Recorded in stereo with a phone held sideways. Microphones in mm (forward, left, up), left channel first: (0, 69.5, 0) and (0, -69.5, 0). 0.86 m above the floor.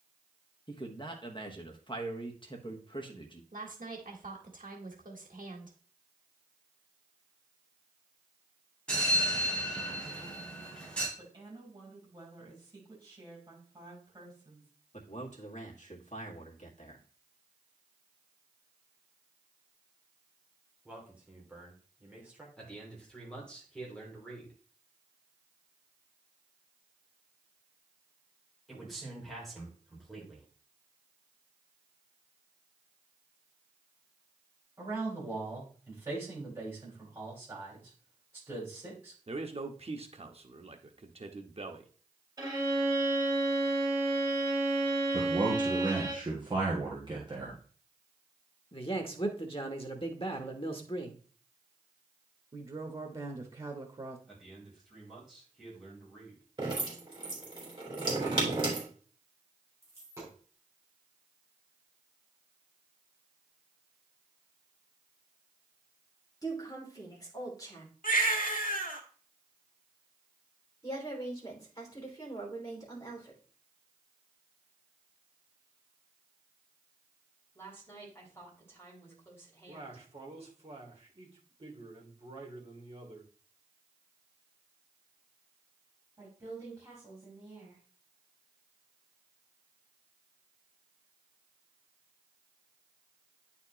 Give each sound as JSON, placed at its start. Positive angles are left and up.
{"t": 0.7, "sound": "a man speaking", "side_deg": 35, "distance_m": 1.1}
{"t": 3.5, "sound": "a woman speaking", "side_deg": -75, "distance_m": 1.8}
{"t": 8.9, "sound": "a bell", "side_deg": 5, "distance_m": 2.5}
{"t": 11.2, "sound": "a woman speaking", "side_deg": -30, "distance_m": 4.0}
{"t": 14.9, "sound": "a man speaking", "side_deg": 60, "distance_m": 1.7}
{"t": 20.9, "sound": "a man speaking", "side_deg": -10, "distance_m": 2.5}
{"t": 22.6, "sound": "a man speaking", "side_deg": 5, "distance_m": 3.0}
{"t": 28.7, "sound": "a man speaking", "side_deg": 0, "distance_m": 3.5}
{"t": 34.8, "sound": "a man speaking", "side_deg": -15, "distance_m": 5.0}
{"t": 39.3, "sound": "a man speaking", "side_deg": -45, "distance_m": 1.0}
{"t": 42.4, "sound": "a violin", "side_deg": -25, "distance_m": 4.0}
{"t": 45.1, "sound": "a man speaking", "side_deg": -35, "distance_m": 1.6}
{"t": 48.7, "sound": "a man speaking", "side_deg": 40, "distance_m": 0.9}
{"t": 52.5, "sound": "a woman speaking", "side_deg": -40, "distance_m": 1.0}
{"t": 54.3, "sound": "a man speaking", "side_deg": 0, "distance_m": 4.5}
{"t": 56.6, "sound": "dripping", "side_deg": -35, "distance_m": 3.0}
{"t": 59.8, "sound": "a dropped coin", "side_deg": -20, "distance_m": 4.5}
{"t": 66.4, "sound": "a woman speaking", "side_deg": 25, "distance_m": 2.5}
{"t": 68.0, "sound": "a baby crying", "side_deg": 80, "distance_m": 1.4}
{"t": 70.8, "sound": "a woman speaking", "side_deg": 25, "distance_m": 3.0}
{"t": 77.5, "sound": "a woman speaking", "side_deg": 15, "distance_m": 3.5}
{"t": 79.7, "sound": "a man speaking", "side_deg": -45, "distance_m": 2.5}
{"t": 86.2, "sound": "a woman speaking", "side_deg": -25, "distance_m": 4.5}